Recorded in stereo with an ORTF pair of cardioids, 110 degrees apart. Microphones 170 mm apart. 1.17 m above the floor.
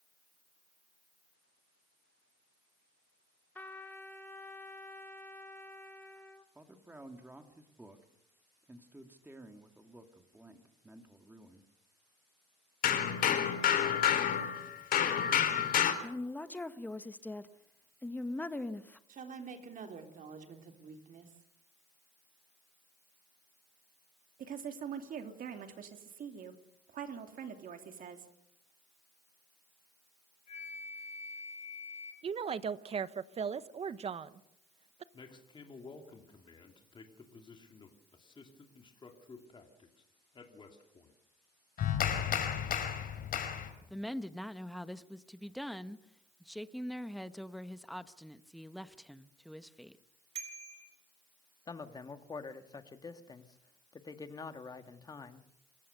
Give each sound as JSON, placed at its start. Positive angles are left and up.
{"t": 3.5, "sound": "a trumpet", "azimuth_deg": 10, "distance_m": 1.5}
{"t": 6.5, "sound": "a man speaking", "azimuth_deg": -10, "distance_m": 2.5}
{"t": 12.8, "sound": "hammering", "azimuth_deg": 60, "distance_m": 3.5}
{"t": 16.0, "sound": "a woman speaking", "azimuth_deg": 10, "distance_m": 1.3}
{"t": 19.1, "sound": "a woman speaking", "azimuth_deg": -50, "distance_m": 3.5}
{"t": 24.4, "sound": "a woman speaking", "azimuth_deg": -55, "distance_m": 3.0}
{"t": 30.5, "sound": "a flute", "azimuth_deg": 40, "distance_m": 4.0}
{"t": 32.2, "sound": "a woman speaking", "azimuth_deg": -40, "distance_m": 1.1}
{"t": 35.1, "sound": "a man speaking", "azimuth_deg": 30, "distance_m": 3.0}
{"t": 41.8, "sound": "a clap", "azimuth_deg": 60, "distance_m": 4.0}
{"t": 43.8, "sound": "a woman speaking", "azimuth_deg": 0, "distance_m": 1.1}
{"t": 50.4, "sound": "a bicycle bell", "azimuth_deg": -40, "distance_m": 4.0}
{"t": 51.7, "sound": "a man speaking", "azimuth_deg": 25, "distance_m": 1.7}